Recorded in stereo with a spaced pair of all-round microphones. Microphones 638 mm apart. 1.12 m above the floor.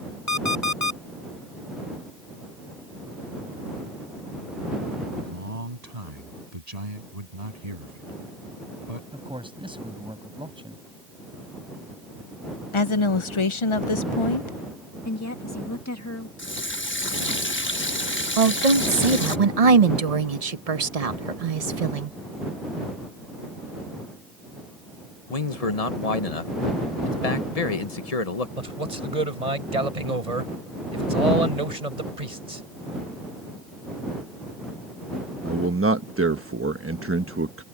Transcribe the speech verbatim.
A long time, the giant would not hear of it. But of course, this would work with blockchain. As an illustration of this point? And yet, as he looked at her... Oh, don't say that when I'm enduring it, she burst out, her eyes filling. Wings were not wide enough. Its back very insecure to look. But what's the good of my galloping over if it's all a notion of the priests? I will not, therefore, enter into a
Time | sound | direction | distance
0.3 | an alarm clock | 25° left (ahead or behind) | ?
5.0 | a man speaking | 80° right | ?
9.1 | a man speaking | 10° right (ahead or behind) | ?
12.7 | a woman speaking | 50° left (ahead or behind) | ?
15.1 | a woman speaking | 25° left (ahead or behind) | ?
16.4 | a running tap | 20° left (ahead or behind) | ?
18.4 | a woman speaking | 65° right (ahead or behind) | ?
25.3 | a man speaking | 70° left (ahead or behind) | ?
28.6 | a man speaking | 80° right | ?
35.5 | a man speaking | 20° right (ahead or behind) | ?